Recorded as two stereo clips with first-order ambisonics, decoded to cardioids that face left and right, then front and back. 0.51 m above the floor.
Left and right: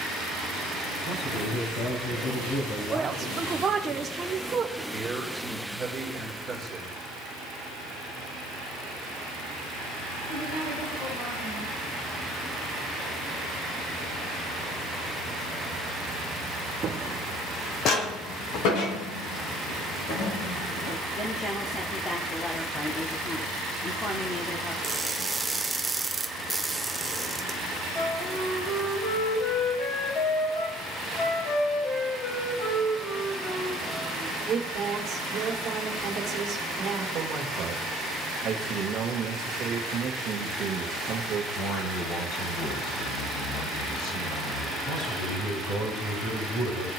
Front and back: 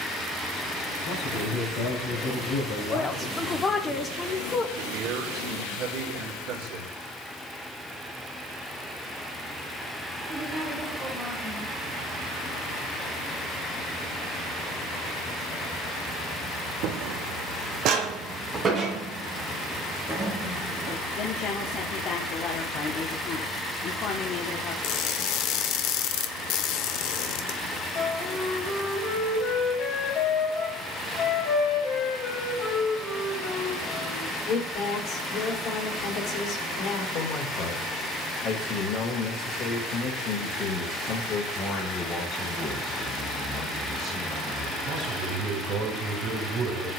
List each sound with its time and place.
1.1 s a man speaking: 50° left, 3.5 m; by 3.9 s 25° left, 4.5 m
2.9 s a woman speaking: 50° right, 0.7 m
4.8 s a man speaking: 175° right, 2.5 m
10.3 s a woman speaking: 120° left, 6.5 m
16.8 s footsteps: 155° right, 1.3 m; by 20.9 s 95° left, 5 m
21.1 s a woman speaking: 25° left, 0.9 m
24.8 s crushing: 5° right, 0.7 m
27.9 s a flute: 60° left, 5.5 m
34.5 s a woman speaking: 40° right, 1.6 m
37.1 s a man speaking: 40° right, 1.3 m
41.5 s a man speaking: 65° left, 3.5 m
44.9 s a man speaking: 135° left, 4.5 m